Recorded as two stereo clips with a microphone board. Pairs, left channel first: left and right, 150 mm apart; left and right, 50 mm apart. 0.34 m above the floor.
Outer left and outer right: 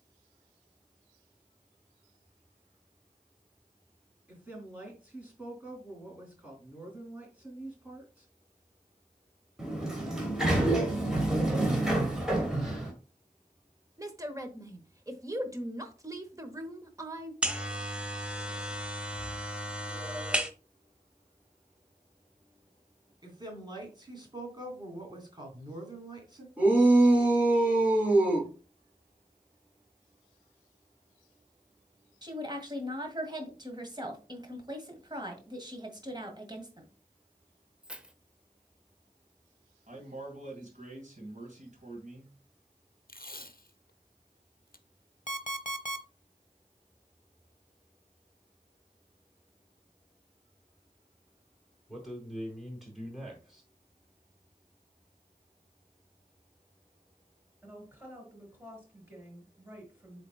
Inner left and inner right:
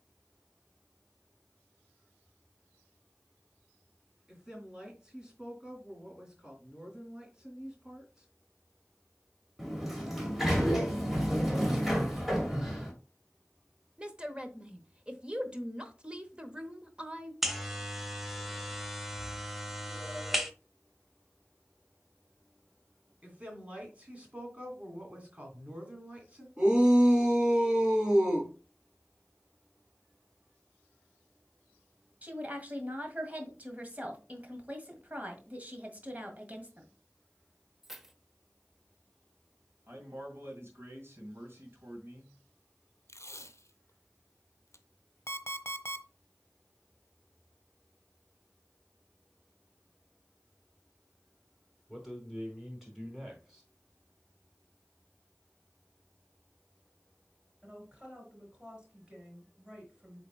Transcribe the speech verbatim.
If them lights he spoke of were what was called northern lights in these parts, Mister Redmayne, if you do not leave the room, I... If them lights he spoke of were what was called northern lights in... Ooh! She would actually nod her head to herself in complacent pride that she had stood out against them. I marvel at his grace and mercy toward me. What do they mean to do next? And I'll cut out the McCloskey gang right from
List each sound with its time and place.
4.3 s a woman speaking: 10° right (ahead or behind), 3.5 m
9.6 s a sliding door: 5° right (ahead or behind), 1.9 m
14.0 s a woman speaking: 20° right (ahead or behind), 0.9 m
17.4 s a buzzer: 5° right (ahead or behind), 0.9 m
23.2 s a woman speaking: 30° right (ahead or behind), 2.5 m
26.6 s a shout: 10° right (ahead or behind), 3.5 m
32.2 s a woman speaking: 30° right (ahead or behind), 1.8 m
37.8 s keys jangling: 5° right (ahead or behind), 0.7 m
39.9 s a man speaking: 55° right (ahead or behind), 2 m
43.1 s tape being pulled: 75° left (ahead or behind), 0.6 m
45.3 s an alarm clock: 60° left (ahead or behind), 0.8 m
51.9 s a man speaking: centre (ahead or behind), 4 m
57.6 s a woman speaking: 15° right (ahead or behind), 4.5 m